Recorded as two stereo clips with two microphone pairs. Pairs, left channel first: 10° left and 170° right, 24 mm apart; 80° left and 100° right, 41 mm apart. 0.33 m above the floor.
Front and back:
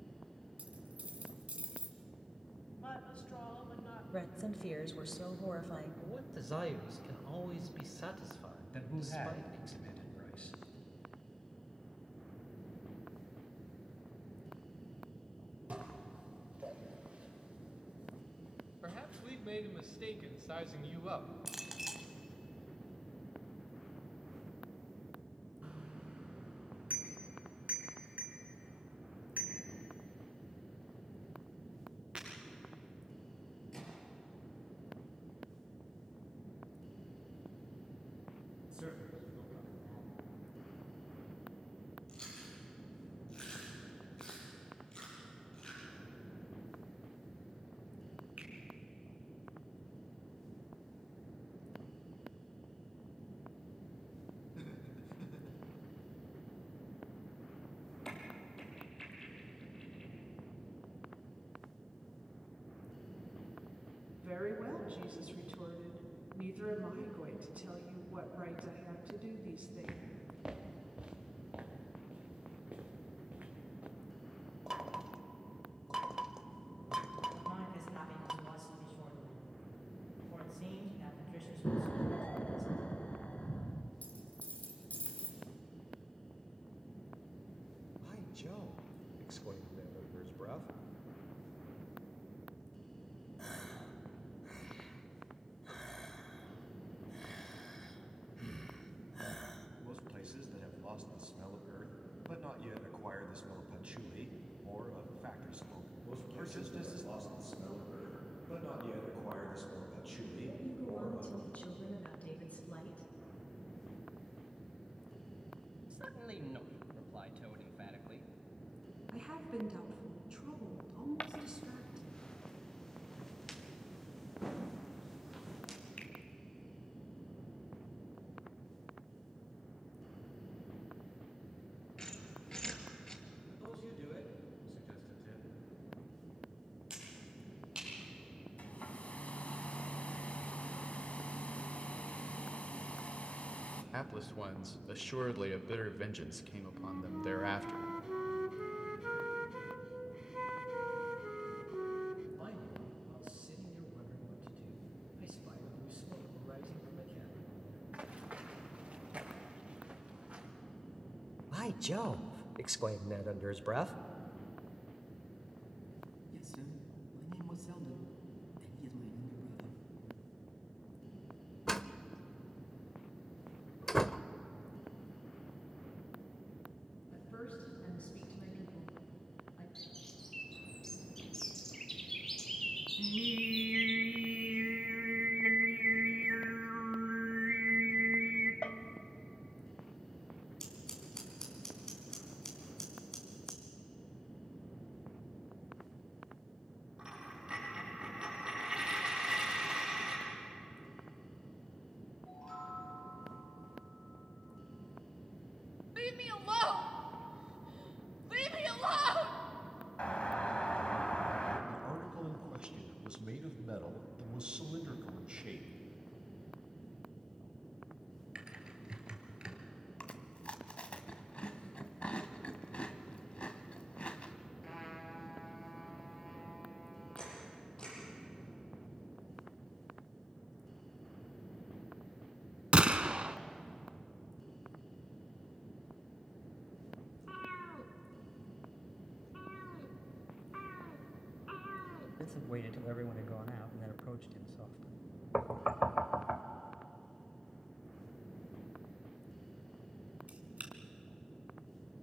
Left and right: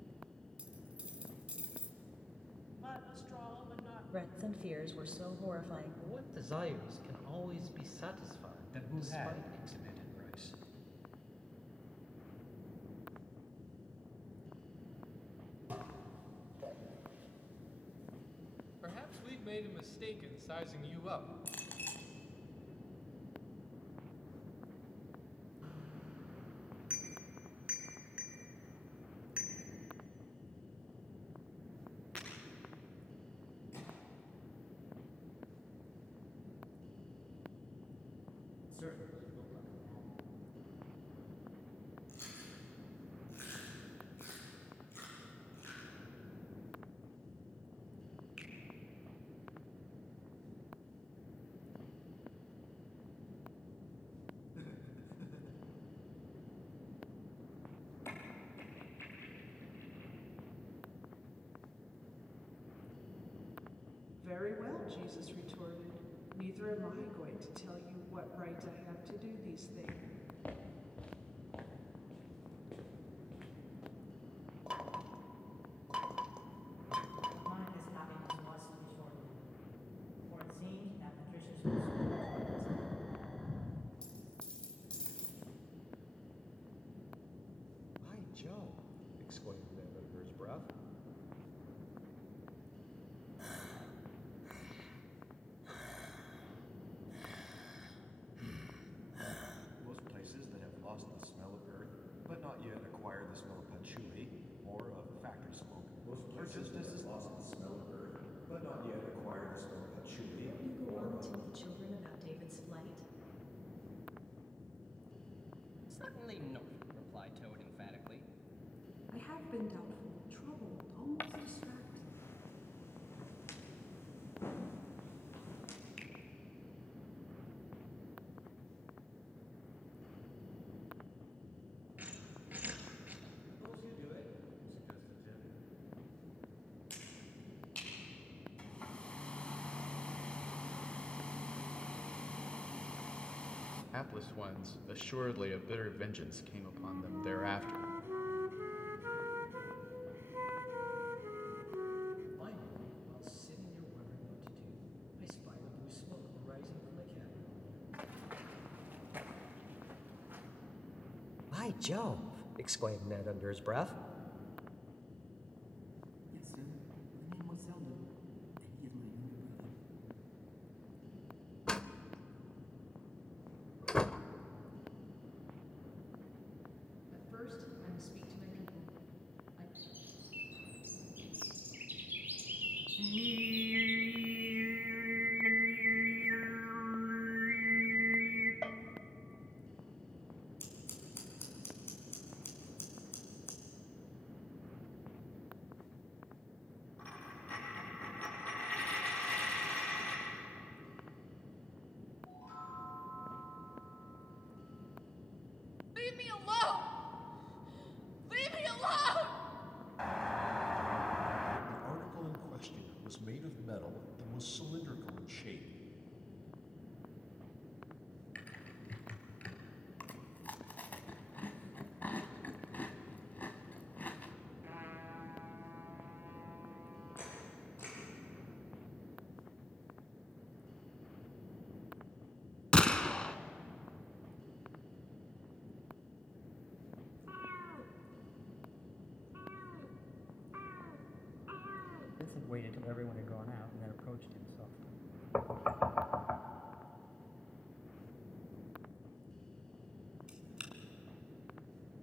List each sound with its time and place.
0.6 s a dropped coin: 160° right, 1.6 m
2.8 s a woman speaking: straight ahead, 2.5 m
4.1 s a woman speaking: 60° right, 1.8 m
6.0 s a man speaking: 85° right, 1.1 m
8.7 s a man speaking: 15° left, 2 m
15.7 s dishes clattering: 155° right, 5 m
18.8 s a man speaking: 170° left, 1.2 m
21.4 s a clink: 115° left, 1.3 m
25.6 s a bicycle bell: 160° right, 3 m
32.1 s breaking glass: 135° left, 7.5 m
33.7 s a microwave: 80° left, 6.5 m
38.7 s a man speaking: 140° left, 4 m
42.1 s chewing: 65° left, 8.5 m
48.4 s a finger snap: 175° right, 3 m
54.5 s laughter: 80° left, 2.5 m
58.0 s a crack: 80° left, 4 m
64.2 s a woman speaking: straight behind, 4 m
69.8 s footsteps: 120° left, 2.5 m; by 73.9 s straight behind, 3.5 m
74.7 s knocking: 140° right, 0.9 m
77.3 s a man speaking: 100° left, 8 m
81.6 s an explosion: straight ahead, 0.9 m
84.0 s a dropped coin: 15° left, 3.5 m
88.0 s a man speaking: 80° left, 1.0 m
93.4 s a gasp: 35° right, 1.2 m
99.8 s a man speaking: 150° right, 2.5 m
106.0 s a man speaking: 100° left, 8 m
110.4 s a woman speaking: straight ahead, 4.5 m
115.9 s a man speaking: straight behind, 1.7 m
119.1 s a woman speaking: 135° left, 3 m
121.2 s footsteps: 35° left, 1.4 m; by 125.8 s 100° left, 4.5 m
126.0 s a finger snap: 10° left, 1.9 m
132.0 s a squeak: 50° right, 2.5 m
133.5 s a man speaking: 90° left, 5.5 m
136.9 s a finger snap: 135° left, 8 m
138.6 s a hair dryer: 20° left, 1.0 m
143.9 s a man speaking: 100° left, 1.0 m
146.7 s a flute: 110° right, 0.9 m
152.4 s a man speaking: 175° right, 4.5 m
157.9 s running footsteps: 155° right, 5.5 m; by 160.5 s 140° right, 4.5 m
161.5 s a man speaking: 145° right, 0.8 m
166.3 s a man speaking: 100° right, 3 m
171.7 s a door slam: 55° left, 0.5 m
177.1 s a woman speaking: straight ahead, 3.5 m
179.8 s a bird: 60° right, 2.5 m
183.0 s singing: 145° right, 1.3 m
188.6 s a bell: 5° left, 0.9 m
190.6 s scissors: 75° left, 4 m
197.0 s a dropped coin: 135° left, 6.5 m
202.3 s a chime: 75° left, 5.5 m
206.0 s a shout: 165° left, 1.2 m
210.0 s a doorbell: 5° left, 2.5 m
211.7 s a man speaking: 170° left, 1.8 m
218.3 s typing on a keyboard: 135° left, 2.0 m
220.0 s chewing: 40° left, 1.4 m
224.6 s a trumpet: 65° right, 1.6 m
227.2 s a camera shutter: 60° left, 9.5 m
232.7 s a gunshot: 150° left, 0.9 m
237.2 s a cat meowing: 85° right, 1.4 m
242.2 s a man speaking: 65° left, 1.2 m
245.3 s knocking: 70° left, 0.9 m
250.3 s a camera shutter: 165° right, 1.7 m